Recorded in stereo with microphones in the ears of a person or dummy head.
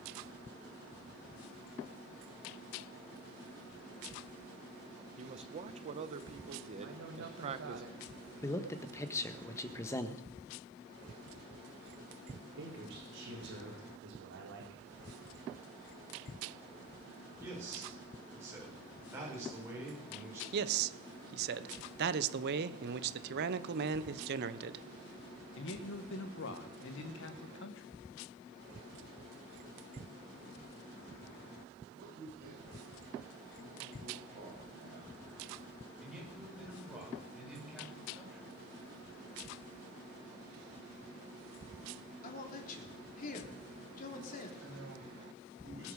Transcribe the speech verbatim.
You must watch what other people did and practice. We looked at the picture when she presented. Fingers she observed is what I like. Yes, he said. That is the way in which... Yes, he said. That is the way in which the tyrannical man is generated. And yet you have been abroad and in Catholic country. And yet you have been abroad and in Catholic country. I won't let you. Here, Joe and Sam.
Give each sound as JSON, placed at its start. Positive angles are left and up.
{"t": 5.2, "sound": "a man speaking", "side_deg": -35, "distance_m": 1.1}
{"t": 6.8, "sound": "a woman speaking", "side_deg": -70, "distance_m": 1.6}
{"t": 8.4, "sound": "a man speaking", "side_deg": 15, "distance_m": 1.4}
{"t": 12.6, "sound": "a man speaking", "side_deg": -65, "distance_m": 5.5}
{"t": 17.4, "sound": "a man speaking", "side_deg": -15, "distance_m": 6.5}
{"t": 20.5, "sound": "a man speaking", "side_deg": -55, "distance_m": 1.1}
{"t": 25.6, "sound": "a man speaking", "side_deg": 65, "distance_m": 1.6}
{"t": 31.9, "sound": "a man speaking", "side_deg": -50, "distance_m": 8.0}
{"t": 36.0, "sound": "a man speaking", "side_deg": -5, "distance_m": 7.5}
{"t": 42.2, "sound": "a man speaking", "side_deg": 50, "distance_m": 3.0}
{"t": 44.6, "sound": "a man speaking", "side_deg": -70, "distance_m": 6.0}